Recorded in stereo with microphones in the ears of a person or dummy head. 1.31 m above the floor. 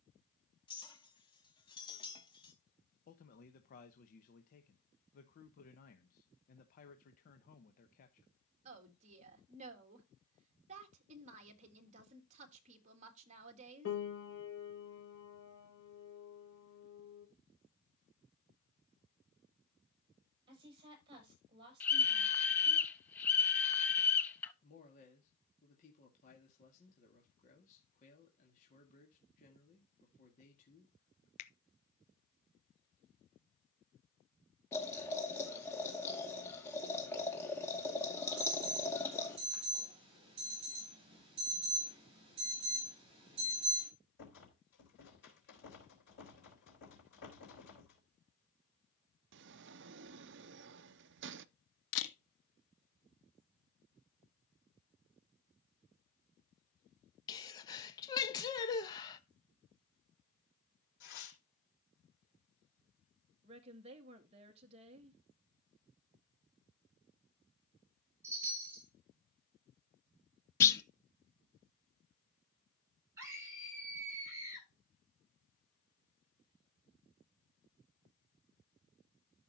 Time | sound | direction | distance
0.7 | a clink | 25° left (ahead or behind) | 0.8 m
3.1 | a man speaking | 45° left (ahead or behind) | 1.1 m
8.7 | a woman speaking | 35° right (ahead or behind) | 1.7 m
13.8 | a piano | 70° left (ahead or behind) | 2.5 m
20.5 | a woman speaking | 30° right (ahead or behind) | 7 m
21.8 | a scream | 10° left (ahead or behind) | 1.2 m
24.6 | a man speaking | 40° left (ahead or behind) | 2 m
31.4 | a finger snap | 40° left (ahead or behind) | 0.9 m
34.7 | boiling | 10° left (ahead or behind) | 2 m
38.4 | an alarm | 30° right (ahead or behind) | 7 m
44.2 | a rattle | 65° left (ahead or behind) | 4 m
49.3 | a sliding door | 60° right (ahead or behind) | 0.5 m
51.9 | a camera shutter | 75° left (ahead or behind) | 1.2 m
57.3 | a sneeze | 20° left (ahead or behind) | 1.2 m
61.0 | tearing paper | 65° left (ahead or behind) | 2 m
63.4 | a woman speaking | 30° right (ahead or behind) | 0.9 m
68.2 | a chime | 15° right (ahead or behind) | 5.5 m
70.6 | a clunk | 15° left (ahead or behind) | 0.9 m
73.2 | a scream | 20° right (ahead or behind) | 8.5 m